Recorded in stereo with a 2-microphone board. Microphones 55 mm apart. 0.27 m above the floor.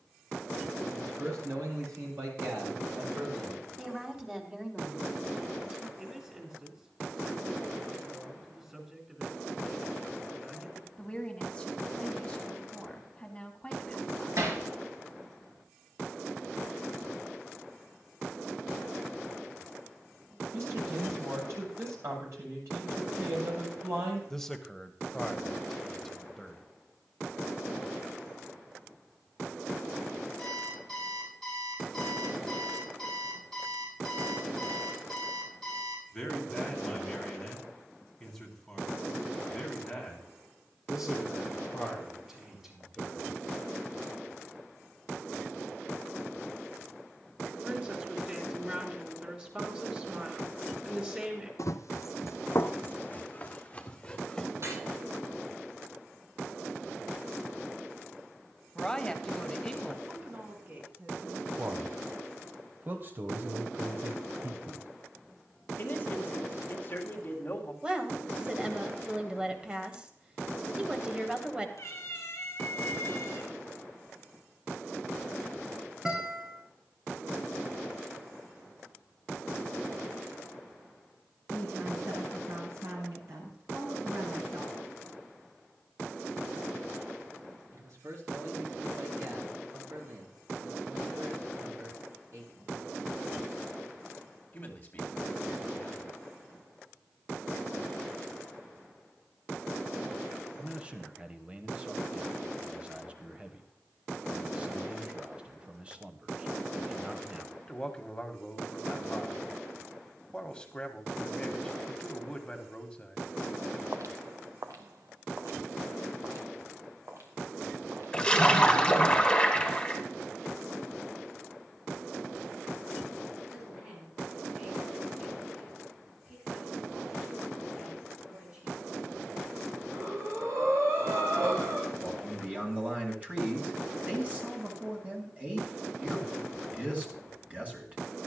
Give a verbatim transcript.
He was first knowingly seen by Gad at Berzalel. They arrived that very moment. In this instance, the belonged to the subject of it. The weariness she completely showed before had now quite passed on. Mister Dinsmore took this opportunity to pay another blind. This occurred prior to eighteen thirty. Very bad, my marionette, answered the farmer. Very bad. This occurred prior to eighteen thirty. The princess was dancing round him with a responsive smile and the same air. For I have to go to England. Quote stories of unfriendly people. In this instance, it certainly did no harm. Well, said Emma, willing to let it pass, he went to hear about the wedding. Meantime, said Uncle Tom, smiling at them, I'll look around myself. He was first knowingly seen by Gad of Berlin on the twenty-third of September, eighteen thirty. Humanly speaking, no sooner had he lain himself down than his eyes grew heavy, and he suddenly roused him from his slumbers. He did not nap. After walking along the road for about miles, Poirot scrambled through the hedge into a wood by the roadside. Beyond the line of trees, they saw before them a fearful, dismal desert.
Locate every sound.
0.8 s a man speaking: 70° right (ahead or behind), 6.5 m; by 3.6 s 55° right (ahead or behind), 5.5 m
3.8 s a woman speaking: 10° right (ahead or behind), 2 m
6.0 s a man speaking: 10° right (ahead or behind), 3 m
11.0 s a woman speaking: 15° left (ahead or behind), 1.9 m
14.4 s hammering: 75° right (ahead or behind), 3 m
20.5 s a woman speaking: 60° right (ahead or behind), 6.5 m
24.3 s a man speaking: 10° left (ahead or behind), 0.9 m
30.4 s an alarm clock: 10° left (ahead or behind), 6 m
36.1 s a man speaking: 5° left (ahead or behind), 2.5 m
40.9 s a man speaking: 10° right (ahead or behind), 5 m
47.5 s a woman speaking: 20° right (ahead or behind), 3 m
51.6 s running footsteps: 65° left (ahead or behind), 0.7 m; by 54.5 s 15° left (ahead or behind), 1.5 m
54.5 s dripping: 60° right (ahead or behind), 6.5 m
58.8 s a woman speaking: 15° left (ahead or behind), 1.0 m
60.1 s a woman speaking: 35° right (ahead or behind), 2.5 m
61.6 s a man speaking: 40° right (ahead or behind), 1.1 m
65.8 s a man speaking: 40° left (ahead or behind), 1.9 m
67.8 s a woman speaking: 20° right (ahead or behind), 1.2 m
71.8 s a cat meowing: 60° left (ahead or behind), 2 m
76.0 s a guitar: 20° right (ahead or behind), 3 m
81.5 s a woman speaking: 70° right (ahead or behind), 6.5 m
87.7 s a man speaking: 70° right (ahead or behind), 3 m
94.5 s a man speaking: 35° left (ahead or behind), 1.9 m
100.6 s a man speaking: 20° right (ahead or behind), 1.0 m
107.6 s a man speaking: 20° left (ahead or behind), 1.3 m
113.9 s footsteps: 65° right (ahead or behind), 0.5 m; by 118.9 s 60° right (ahead or behind), 4.5 m
118.1 s a splash: 20° left (ahead or behind), 1.5 m
123.5 s a woman speaking: 20° right (ahead or behind), 6.5 m
129.9 s breathing: 70° right (ahead or behind), 3 m
131.9 s a man speaking: 25° right (ahead or behind), 2 m